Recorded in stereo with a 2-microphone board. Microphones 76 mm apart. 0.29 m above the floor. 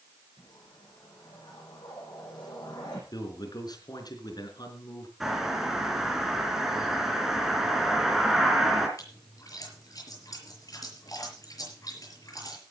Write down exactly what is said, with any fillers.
Still, the ghost pointed with an unmoved...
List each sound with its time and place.
0.4 s a whoosh: 65° left (ahead or behind), 8.5 m
3.1 s a man speaking: 60° left (ahead or behind), 4 m
5.2 s a bird: 5° right (ahead or behind), 3.5 m
9.0 s a splash: 50° left (ahead or behind), 6 m